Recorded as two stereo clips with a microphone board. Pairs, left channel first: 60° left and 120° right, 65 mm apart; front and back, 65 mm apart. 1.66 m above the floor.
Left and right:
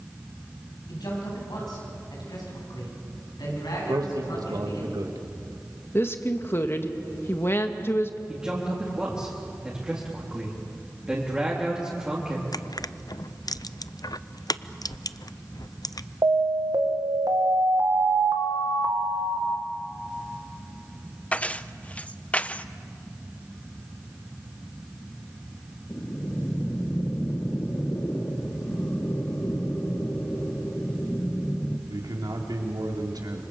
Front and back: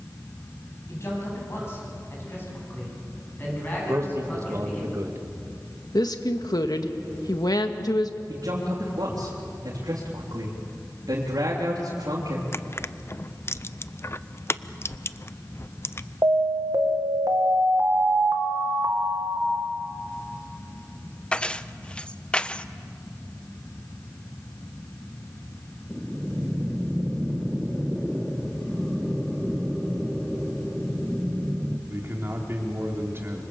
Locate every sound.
0.9 s a man speaking: 45° left, 10 m; by 4.8 s 65° left, 12 m
3.8 s a man speaking: 135° right, 2.5 m
5.9 s a woman speaking: 10° left, 1.8 m
8.3 s a man speaking: 160° left, 3.5 m
12.5 s crushing: 50° left, 0.6 m
16.2 s an alarm: 145° right, 2 m
21.3 s keys jangling: 40° left, 0.6 m
25.9 s breathing: 90° left, 1.3 m
31.9 s a man speaking: 125° right, 4 m